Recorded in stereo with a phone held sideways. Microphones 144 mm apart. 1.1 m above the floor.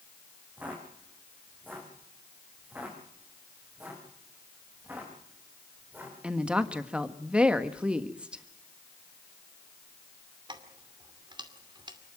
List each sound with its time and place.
0.6 s footsteps: 10° right (ahead or behind), 5.5 m; by 6.1 s 15° right (ahead or behind), 8.5 m
6.2 s a woman speaking: 5° right (ahead or behind), 1.4 m
10.5 s keys jangling: 30° right (ahead or behind), 2.5 m